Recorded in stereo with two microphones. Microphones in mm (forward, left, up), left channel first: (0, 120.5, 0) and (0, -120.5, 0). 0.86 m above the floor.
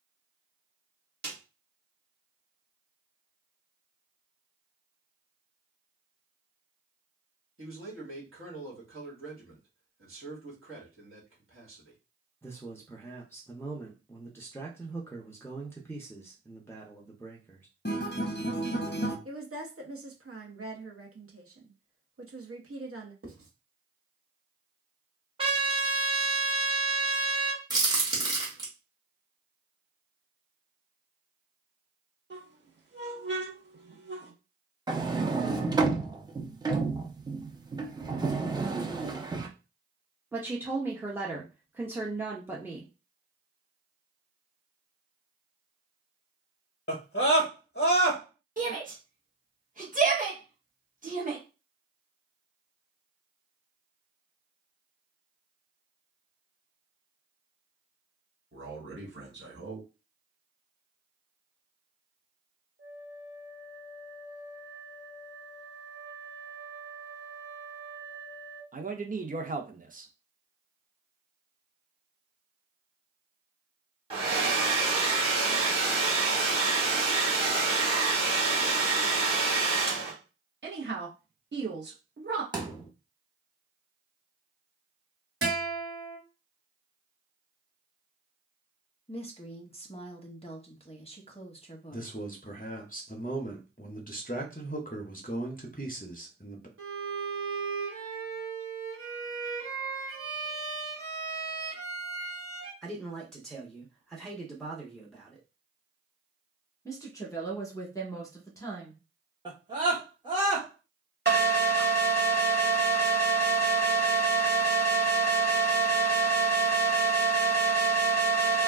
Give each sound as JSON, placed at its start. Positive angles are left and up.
{"t": 1.2, "sound": "a snare drum", "side_deg": -45, "distance_m": 1.2}
{"t": 7.6, "sound": "a man speaking", "side_deg": -60, "distance_m": 1.5}
{"t": 12.4, "sound": "a man speaking", "side_deg": 10, "distance_m": 0.5}
{"t": 17.9, "sound": "a guitar", "side_deg": 45, "distance_m": 0.6}
{"t": 19.2, "sound": "a woman speaking", "side_deg": -65, "distance_m": 0.9}
{"t": 23.2, "sound": "writing", "side_deg": -65, "distance_m": 1.3}
{"t": 25.4, "sound": "a trumpet", "side_deg": -20, "distance_m": 0.9}
{"t": 27.7, "sound": "a crack", "side_deg": -15, "distance_m": 1.2}
{"t": 32.3, "sound": "a squeak", "side_deg": -50, "distance_m": 0.9}
{"t": 34.9, "sound": "a sliding door", "side_deg": -15, "distance_m": 0.5}
{"t": 40.3, "sound": "a woman speaking", "side_deg": -10, "distance_m": 0.6}
{"t": 46.9, "sound": "a scream", "side_deg": 45, "distance_m": 0.7}
{"t": 48.6, "sound": "a shout", "side_deg": -35, "distance_m": 0.9}
{"t": 58.5, "sound": "a man speaking", "side_deg": -45, "distance_m": 1.4}
{"t": 62.8, "sound": "a flute", "side_deg": -50, "distance_m": 1.1}
{"t": 68.7, "sound": "a man speaking", "side_deg": -35, "distance_m": 0.6}
{"t": 74.1, "sound": "a hair dryer", "side_deg": -25, "distance_m": 1.3}
{"t": 80.6, "sound": "a woman speaking", "side_deg": -45, "distance_m": 0.7}
{"t": 82.5, "sound": "a thud", "side_deg": -20, "distance_m": 0.8}
{"t": 85.4, "sound": "a guitar", "side_deg": -65, "distance_m": 1.5}
{"t": 89.1, "sound": "a woman speaking", "side_deg": 25, "distance_m": 0.8}
{"t": 91.9, "sound": "a man speaking", "side_deg": 35, "distance_m": 0.6}
{"t": 96.8, "sound": "a violin", "side_deg": -60, "distance_m": 1.3}
{"t": 102.8, "sound": "a man speaking", "side_deg": 0, "distance_m": 0.7}
{"t": 106.8, "sound": "a woman speaking", "side_deg": 15, "distance_m": 1.0}
{"t": 109.5, "sound": "a scream", "side_deg": -20, "distance_m": 0.9}
{"t": 111.2, "sound": "an alarm", "side_deg": -40, "distance_m": 1.6}